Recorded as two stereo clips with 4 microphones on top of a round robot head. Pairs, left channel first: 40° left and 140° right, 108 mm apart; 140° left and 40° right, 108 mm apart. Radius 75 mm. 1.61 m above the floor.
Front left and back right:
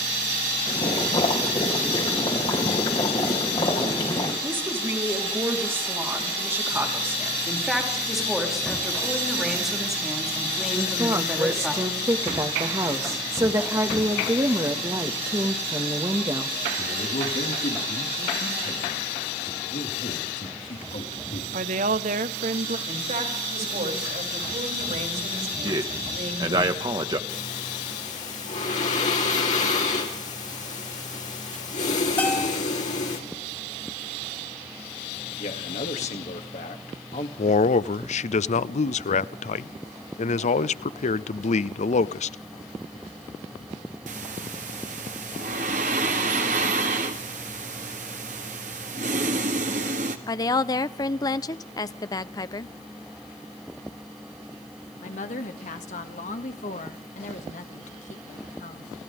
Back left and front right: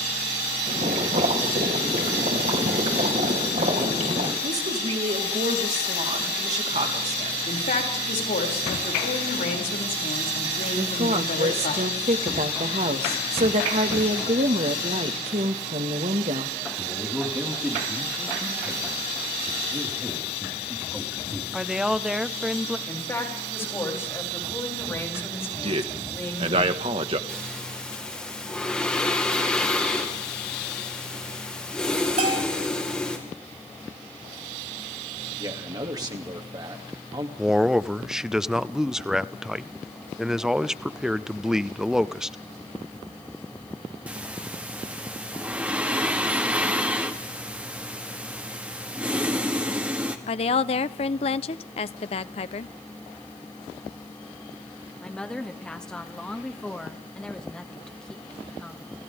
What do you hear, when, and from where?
0.7 s boiling: 10° right, 5 m
4.4 s a woman speaking: 70° right, 4 m
7.5 s a woman speaking: 135° left, 6.5 m
10.7 s a woman speaking: 75° right, 1.9 m
16.8 s a man speaking: 35° left, 4.5 m
21.5 s a woman speaking: 125° right, 1.3 m
22.9 s a woman speaking: 155° right, 7.5 m
25.6 s a man speaking: 85° right, 1.7 m
27.3 s breathing: 55° left, 4.5 m
32.2 s a bell: 35° right, 5.5 m
35.4 s a man speaking: 15° left, 2.5 m
37.4 s a man speaking: 45° left, 0.7 m
44.1 s breathing: 120° right, 1.7 m
50.3 s a woman speaking: 100° left, 0.9 m
55.0 s a woman speaking: 55° left, 2 m